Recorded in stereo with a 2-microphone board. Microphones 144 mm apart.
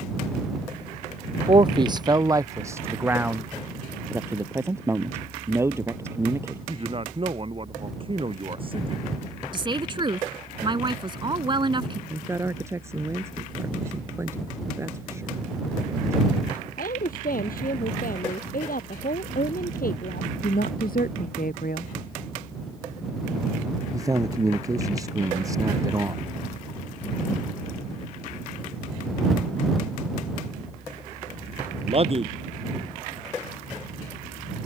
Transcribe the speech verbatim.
Orpheus fell lifeless to the ground. But up to the present moment, no direct communication. You do not know on what volcano you are sitting. To say the truth, my wife was all well enough to... We've got architects and landscape architects plenty, that's for sure. I understand she and her family ate out the whole Omen cake last. Do not desert me, Gabriel. He found the communication screen and snapped it off. Maggie.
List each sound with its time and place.
1.5 s a man speaking: 35° right (ahead or behind); by 3.5 s 10° right (ahead or behind)
4.1 s a man speaking: 15° right (ahead or behind)
6.7 s a man speaking: 35° right (ahead or behind)
9.5 s a woman speaking: 35° right (ahead or behind)
12.1 s a woman speaking: 20° right (ahead or behind)
16.8 s a woman speaking: 70° left (ahead or behind)
20.4 s a woman speaking: 70° left (ahead or behind)
23.9 s a man speaking: 20° right (ahead or behind)
31.9 s a man speaking: 40° right (ahead or behind)